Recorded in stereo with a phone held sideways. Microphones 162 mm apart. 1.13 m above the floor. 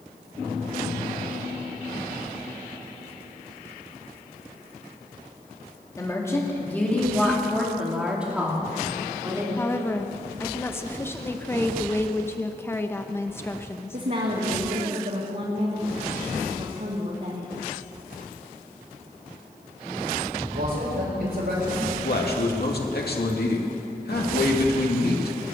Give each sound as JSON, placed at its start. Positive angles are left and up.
{"t": 6.0, "sound": "a woman speaking", "side_deg": 20, "distance_m": 2.5}
{"t": 9.6, "sound": "a woman speaking", "side_deg": 15, "distance_m": 0.8}
{"t": 13.9, "sound": "a woman speaking", "side_deg": -55, "distance_m": 2.5}
{"t": 20.5, "sound": "a man speaking", "side_deg": -85, "distance_m": 5.0}
{"t": 21.9, "sound": "a man speaking", "side_deg": 75, "distance_m": 2.0}